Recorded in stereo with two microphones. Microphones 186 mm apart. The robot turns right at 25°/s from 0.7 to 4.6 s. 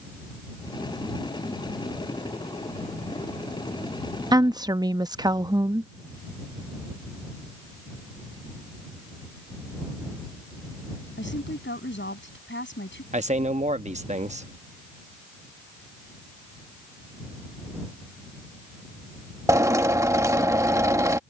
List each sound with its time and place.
4.3 s a woman speaking: 25° right (ahead or behind); by 5.9 s 20° right (ahead or behind)
11.2 s a woman speaking: 80° left
13.1 s a man speaking: 40° right (ahead or behind)
19.5 s a drill: 15° right (ahead or behind)